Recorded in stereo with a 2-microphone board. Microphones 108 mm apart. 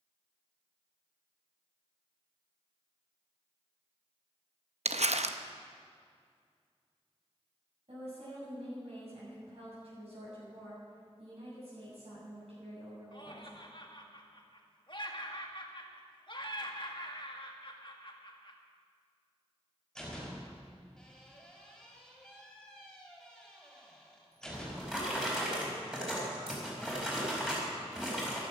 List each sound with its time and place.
4.8 s crumpling: 80° right, 0.7 m
7.9 s a woman speaking: 70° right (ahead or behind), 7.5 m
13.1 s laughter: 45° left (ahead or behind), 2.0 m
19.9 s a door slam: 5° left (ahead or behind), 4.5 m
24.5 s a drawer: 5° right (ahead or behind), 4.5 m